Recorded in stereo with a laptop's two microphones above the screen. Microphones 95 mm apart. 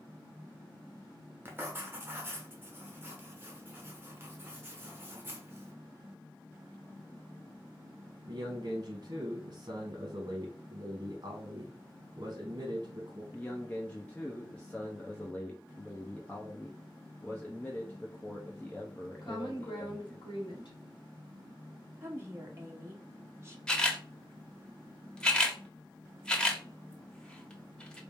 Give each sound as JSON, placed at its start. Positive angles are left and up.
{"t": 1.4, "sound": "writing", "side_deg": -25, "distance_m": 0.9}
{"t": 8.3, "sound": "a man speaking", "side_deg": -45, "distance_m": 1.0}
{"t": 13.3, "sound": "a man speaking", "side_deg": 15, "distance_m": 0.7}
{"t": 19.2, "sound": "a woman speaking", "side_deg": 60, "distance_m": 1.9}
{"t": 22.0, "sound": "a woman speaking", "side_deg": -30, "distance_m": 1.2}
{"t": 23.7, "sound": "a camera shutter", "side_deg": 10, "distance_m": 0.9}